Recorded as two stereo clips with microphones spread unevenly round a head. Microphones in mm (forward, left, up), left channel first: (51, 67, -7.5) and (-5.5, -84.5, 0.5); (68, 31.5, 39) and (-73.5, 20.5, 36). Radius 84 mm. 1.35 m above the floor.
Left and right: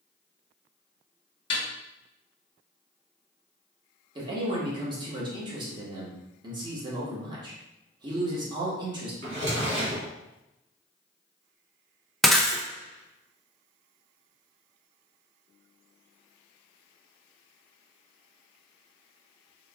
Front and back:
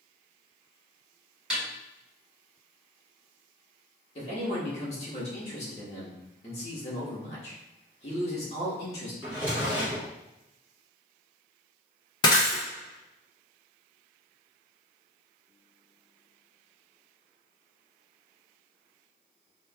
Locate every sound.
1.5 s a snare drum: 100° left, 1.3 m
4.2 s a man speaking: 45° right, 1.2 m
9.2 s a drawer: 95° right, 1.5 m
12.2 s breaking glass: 25° right, 0.5 m